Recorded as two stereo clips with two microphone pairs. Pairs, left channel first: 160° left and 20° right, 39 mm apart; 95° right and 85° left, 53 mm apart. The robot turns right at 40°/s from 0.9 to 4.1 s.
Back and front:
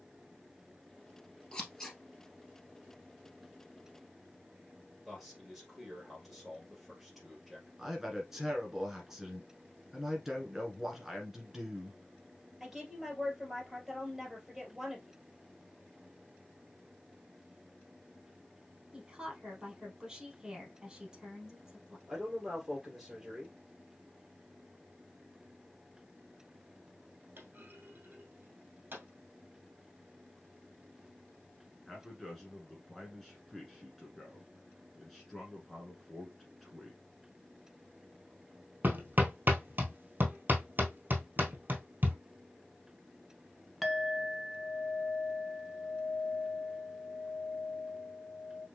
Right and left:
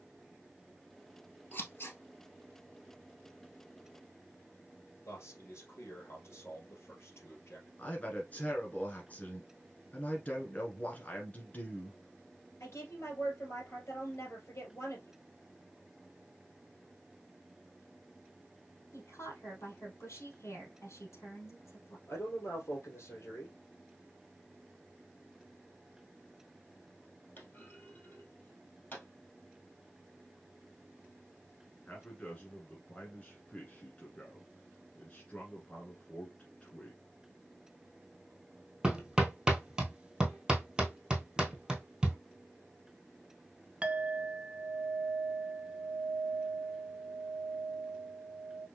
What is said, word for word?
Thus, it is clear how to solve the first two objectives. I've had a terrible accident, and I don't know what I am to do. I gave you my word for my part that I'll never forget one of you. He caught her by her bushy hair as she turned to flight. I don't allow folk in the surgery. Half a dozen of the finest fish he took out and strung upon a forked twig.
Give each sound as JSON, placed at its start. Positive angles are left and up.
{"t": 1.5, "sound": "scissors", "azimuth_deg": -135, "distance_m": 1.5}
{"t": 5.0, "sound": "a man speaking", "azimuth_deg": -110, "distance_m": 2.5}
{"t": 7.8, "sound": "a man speaking", "azimuth_deg": -90, "distance_m": 1.3}
{"t": 12.6, "sound": "a woman speaking", "azimuth_deg": -100, "distance_m": 3.0}
{"t": 18.9, "sound": "a woman speaking", "azimuth_deg": -95, "distance_m": 2.5}
{"t": 22.1, "sound": "a man speaking", "azimuth_deg": -100, "distance_m": 2.5}
{"t": 27.4, "sound": "a clunk", "azimuth_deg": -50, "distance_m": 1.8}
{"t": 31.9, "sound": "a man speaking", "azimuth_deg": -120, "distance_m": 1.4}
{"t": 38.8, "sound": "hammering", "azimuth_deg": 10, "distance_m": 1.4}
{"t": 43.8, "sound": "a clink", "azimuth_deg": 65, "distance_m": 0.7}